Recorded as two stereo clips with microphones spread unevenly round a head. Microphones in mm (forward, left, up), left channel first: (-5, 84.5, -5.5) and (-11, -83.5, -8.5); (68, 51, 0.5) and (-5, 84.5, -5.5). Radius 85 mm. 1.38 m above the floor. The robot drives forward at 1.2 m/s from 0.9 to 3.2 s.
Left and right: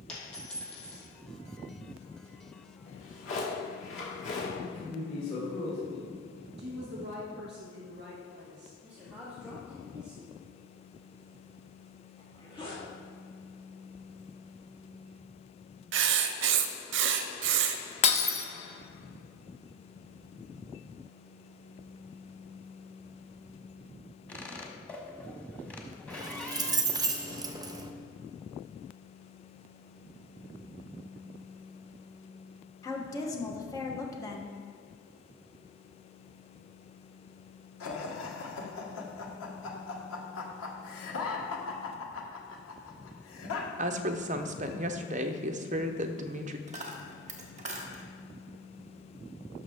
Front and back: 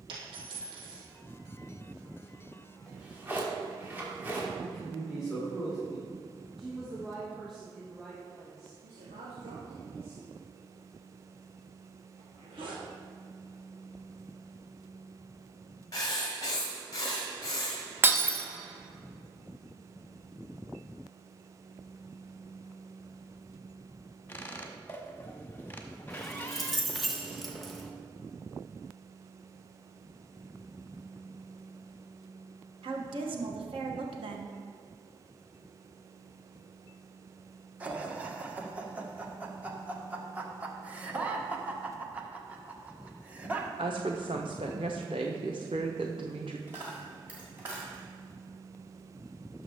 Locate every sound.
0.1 s a dropped coin: 170° left, 3 m
2.9 s a drawer: 80° left, 2.5 m; by 4.5 s 90° left, 2.5 m
4.6 s a man speaking: 80° left, 3 m
6.6 s a woman speaking: 120° right, 1.8 m
8.8 s a woman speaking: 175° right, 1.4 m
12.2 s a zipper: 150° left, 2.5 m
15.9 s writing: 90° right, 0.5 m
18.0 s breaking glass: 105° left, 0.9 m
24.3 s a squeak: 10° left, 0.9 m
26.1 s keys jangling: 105° right, 0.6 m
32.8 s a woman speaking: 160° left, 1.0 m
37.8 s laughter: 85° left, 1.7 m
43.8 s a woman speaking: 140° right, 0.6 m
46.7 s a dropped coin: 130° right, 1.2 m